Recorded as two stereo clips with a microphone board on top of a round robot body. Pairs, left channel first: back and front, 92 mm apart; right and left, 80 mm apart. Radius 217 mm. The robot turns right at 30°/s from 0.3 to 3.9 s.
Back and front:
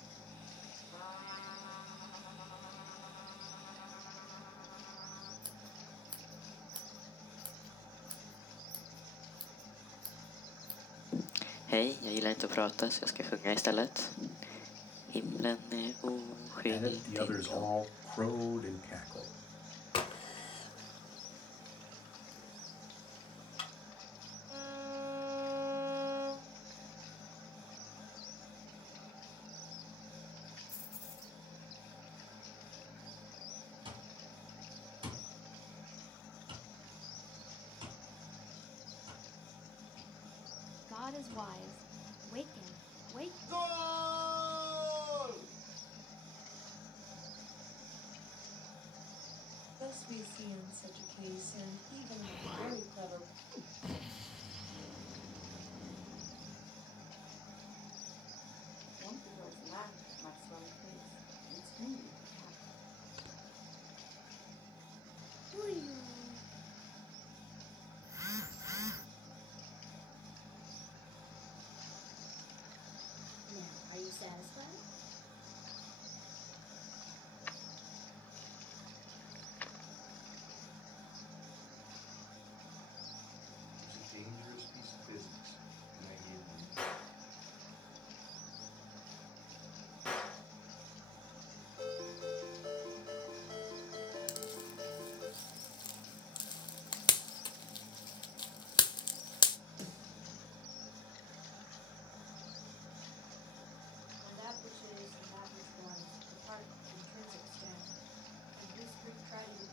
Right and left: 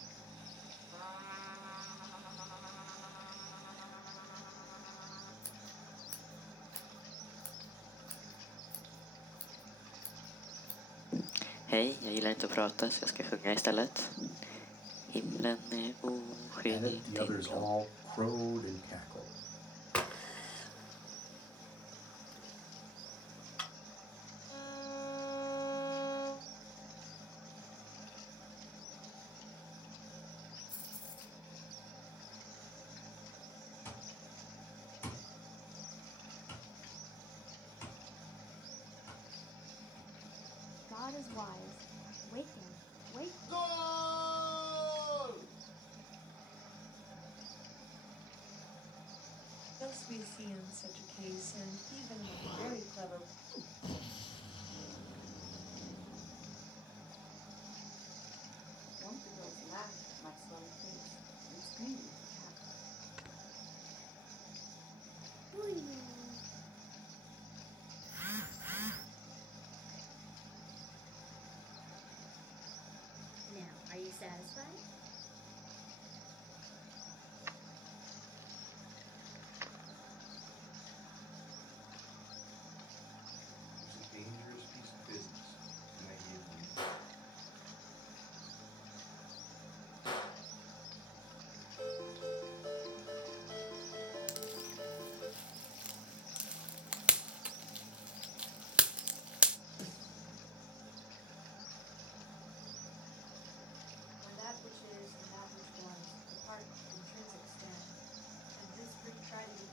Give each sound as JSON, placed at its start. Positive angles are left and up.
{"t": 0.9, "sound": "a trumpet", "azimuth_deg": 135, "distance_m": 1.3}
{"t": 5.4, "sound": "scissors", "azimuth_deg": -30, "distance_m": 1.7}
{"t": 11.1, "sound": "singing", "azimuth_deg": -135, "distance_m": 0.7}
{"t": 16.7, "sound": "a man speaking", "azimuth_deg": -115, "distance_m": 3.0}
{"t": 19.9, "sound": "a crack", "azimuth_deg": -165, "distance_m": 2.0}
{"t": 24.5, "sound": "a violin", "azimuth_deg": -60, "distance_m": 0.9}
{"t": 30.7, "sound": "keys jangling", "azimuth_deg": -125, "distance_m": 3.0}
{"t": 33.9, "sound": "an alarm clock", "azimuth_deg": -25, "distance_m": 3.0}
{"t": 40.8, "sound": "a woman speaking", "azimuth_deg": -90, "distance_m": 1.1}
{"t": 43.5, "sound": "a shout", "azimuth_deg": -60, "distance_m": 3.5}
{"t": 49.8, "sound": "a woman speaking", "azimuth_deg": -10, "distance_m": 2.5}
{"t": 52.2, "sound": "an explosion", "azimuth_deg": -85, "distance_m": 1.0}
{"t": 59.0, "sound": "a woman speaking", "azimuth_deg": -135, "distance_m": 2.5}
{"t": 63.2, "sound": "snoring", "azimuth_deg": 5, "distance_m": 0.9}
{"t": 65.5, "sound": "a child speaking", "azimuth_deg": 80, "distance_m": 0.7}
{"t": 68.0, "sound": "a phone buzzing", "azimuth_deg": 35, "distance_m": 0.8}
{"t": 73.5, "sound": "a woman speaking", "azimuth_deg": 10, "distance_m": 2.0}
{"t": 77.5, "sound": "keys jangling", "azimuth_deg": 120, "distance_m": 0.9}
{"t": 83.8, "sound": "a man speaking", "azimuth_deg": -45, "distance_m": 4.0}
{"t": 86.8, "sound": "a gunshot", "azimuth_deg": -105, "distance_m": 2.0}
{"t": 91.8, "sound": "a ringtone", "azimuth_deg": -45, "distance_m": 4.0}
{"t": 94.3, "sound": "a pop", "azimuth_deg": 165, "distance_m": 1.2}
{"t": 99.8, "sound": "a snare drum", "azimuth_deg": -45, "distance_m": 3.5}
{"t": 104.2, "sound": "a woman speaking", "azimuth_deg": -45, "distance_m": 4.5}